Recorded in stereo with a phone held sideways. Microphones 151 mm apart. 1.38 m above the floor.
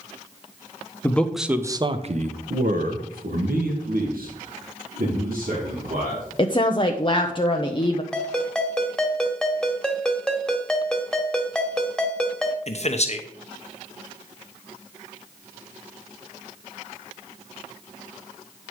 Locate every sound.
1.0 s a man speaking: 15° left (ahead or behind), 0.9 m; by 6.2 s 75° right (ahead or behind), 3.5 m
6.4 s a woman speaking: 35° left (ahead or behind), 0.7 m
8.1 s a ringtone: 5° left (ahead or behind), 1.4 m
12.7 s a man speaking: 50° left (ahead or behind), 0.9 m